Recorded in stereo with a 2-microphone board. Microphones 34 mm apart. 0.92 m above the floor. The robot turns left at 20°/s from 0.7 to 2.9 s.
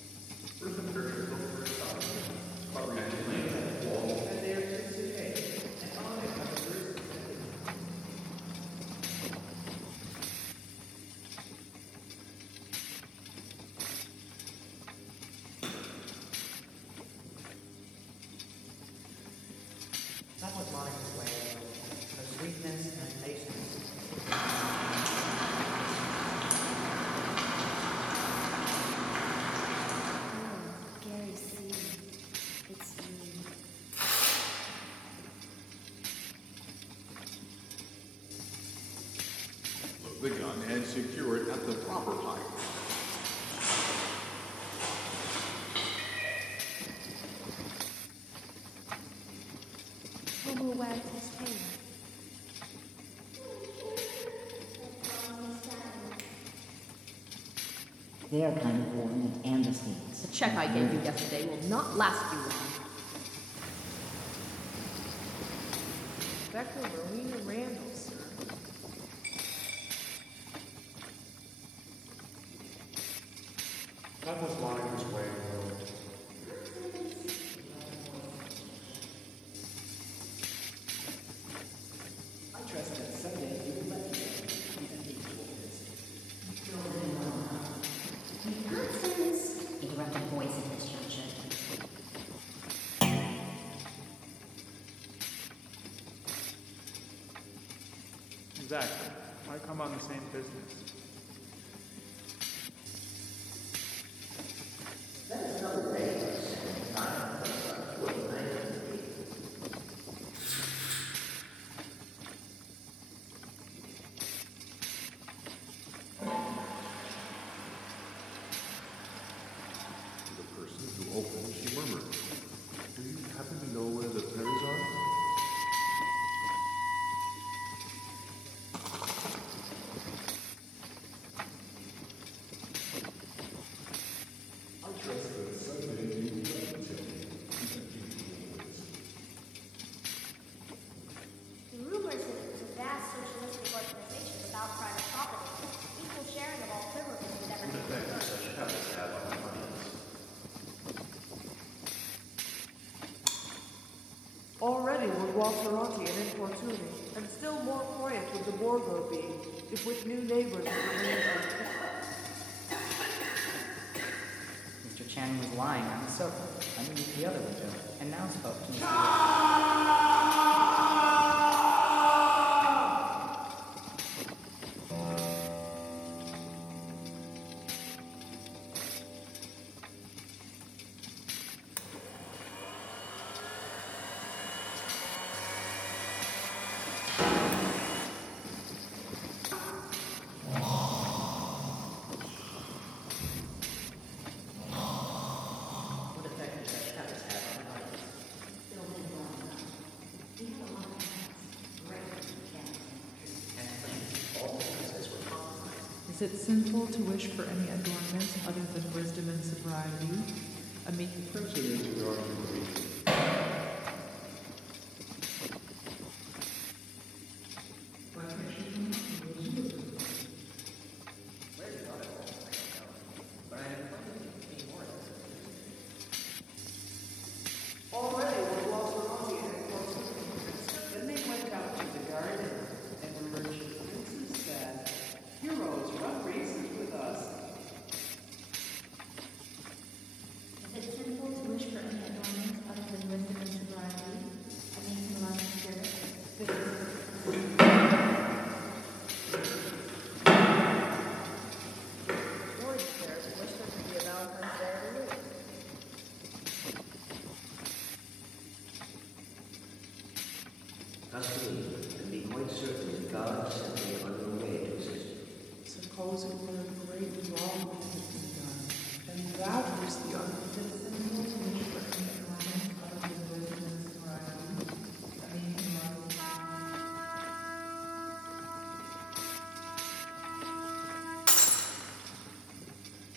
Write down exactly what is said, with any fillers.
That was Monica's way, her sweetness and patience. Oh, Gary C. It's you. Load the gun and secure it at the proper height. Will wag his tail. They are kind of worn at amnesties. The check I gave you yesterday will not last you long. Inspector Rowena Randall, sir. That was Monica's way, though. Exactly. I come on the same business. That is another day of time. To the person who opened, she murmured, "Do you happen to know where the prayers are?" Already would Walterati and importuni, and still more quiet would the Borgo be, if with new neighbors it remained unkept. Mister Chang was lying on the sofa, underneath the other window, and now spoke to Mister Is it sinful to wish for any adornments other than wisdom and sobriety? A meek president to guard your religion. Already, when Walterati and Portuni, then they went out to the garden, and the merchant princes said, "Heroes, run races with us." Is it sinful to wish for any adornment other than wisdom and sobriety? I mean, love and spirit. Lord cares, wish there could be a Valentine's Day every week. As for me, and be quite certain that God sent me on your way to exist. Suppose it were a great wrong that had been done, and that was the unfit sinful to wish for any adornment other than wisdom and sobriety. I mean, love.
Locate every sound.
0.6 s a man speaking: 105° left, 2.5 m; by 4.0 s 60° left, 2.5 m
3.0 s a man speaking: centre (ahead or behind), 3.5 m
4.3 s a woman speaking: 55° right (ahead or behind), 2 m
7.0 s a microwave: 10° left (ahead or behind), 0.6 m
9.9 s whispering: 15° left (ahead or behind), 0.9 m
15.6 s breaking glass: 30° left (ahead or behind), 3.5 m
20.4 s a man speaking: 45° right (ahead or behind), 1.6 m
24.3 s frying: 35° right (ahead or behind), 1.9 m
30.3 s a woman speaking: 10° right (ahead or behind), 0.8 m
33.9 s tearing paper: 70° left (ahead or behind), 2 m
40.0 s a man speaking: 5° right (ahead or behind), 1.0 m
42.6 s footsteps: 70° left (ahead or behind), 2.5 m; by 45.9 s 55° left (ahead or behind), 4.5 m
46.0 s a cat meowing: 35° right (ahead or behind), 2.5 m
50.4 s a woman speaking: 30° left (ahead or behind), 0.8 m
53.4 s a woman speaking: 15° right (ahead or behind), 2.5 m
56.2 s a finger snap: 35° right (ahead or behind), 0.9 m
58.3 s a man speaking: 35° right (ahead or behind), 0.5 m
60.2 s a woman speaking: 20° right (ahead or behind), 0.5 m
63.5 s ticking: 65° right (ahead or behind), 3.5 m
66.4 s a woman speaking: 15° left (ahead or behind), 0.8 m
69.2 s a dropped coin: 70° right (ahead or behind), 1.1 m
74.2 s a man speaking: 30° right (ahead or behind), 2.0 m
76.4 s a woman speaking: 55° right (ahead or behind), 4 m
82.5 s a man speaking: 25° right (ahead or behind), 2 m
86.4 s a woman speaking: 65° right (ahead or behind), 4.5 m
88.7 s a woman speaking: 45° left (ahead or behind), 1.7 m
93.0 s a clunk: 15° left (ahead or behind), 0.5 m
98.6 s a woman speaking: 45° left (ahead or behind), 0.7 m
105.3 s a man speaking: 45° right (ahead or behind), 2.5 m
110.3 s writing: 30° right (ahead or behind), 3 m
116.2 s a toilet flushing: 15° right (ahead or behind), 2.5 m
120.3 s a man speaking: 10° right (ahead or behind), 0.8 m
124.4 s a trumpet: 55° right (ahead or behind), 1.9 m
128.7 s a rattle: 20° right (ahead or behind), 0.6 m
134.8 s a man speaking: 80° left, 3 m
141.7 s a woman speaking: 50° left (ahead or behind), 1.3 m
147.6 s a man speaking: 40° left (ahead or behind), 1.6 m
153.3 s chewing: 15° left (ahead or behind), 0.7 m
154.6 s a woman speaking: 65° left (ahead or behind), 0.8 m
160.7 s a cough: 45° left (ahead or behind), 2.0 m
164.8 s a man speaking: 65° right (ahead or behind), 1.0 m
168.7 s a scream: 85° left, 2.5 m
174.9 s a piano: 35° right (ahead or behind), 1.9 m
181.8 s a blender: 55° left (ahead or behind), 0.6 m
187.1 s a door slam: 75° right (ahead or behind), 1.9 m
189.5 s snoring: 35° right (ahead or behind), 3 m
196.2 s a man speaking: 30° left (ahead or behind), 1.3 m
198.5 s a woman speaking: 65° left (ahead or behind), 2.5 m
203.6 s a man speaking: 15° left (ahead or behind), 3 m
206.1 s a woman speaking: 5° left (ahead or behind), 0.7 m
211.2 s a man speaking: 20° right (ahead or behind), 1.3 m
213.1 s hammering: 40° right (ahead or behind), 1.9 m
218.1 s a woman speaking: 20° left (ahead or behind), 3.5 m
221.6 s a man speaking: 10° right (ahead or behind), 1.8 m
227.9 s a woman speaking: 5° left (ahead or behind), 3 m
230.9 s a woman speaking: 35° right (ahead or behind), 2 m
240.6 s a woman speaking: 35° left (ahead or behind), 2.5 m
246.5 s a drawer: 15° right (ahead or behind), 2 m
252.6 s a woman speaking: 75° right (ahead or behind), 1.0 m
254.4 s a clap: 60° right (ahead or behind), 4 m
261.1 s a man speaking: 35° right (ahead or behind), 2 m
265.7 s a woman speaking: centre (ahead or behind), 1.4 m
270.4 s a woman speaking: 80° left, 3.5 m
276.2 s a trumpet: 40° right (ahead or behind), 0.7 m
281.3 s breaking glass: 35° left (ahead or behind), 0.8 m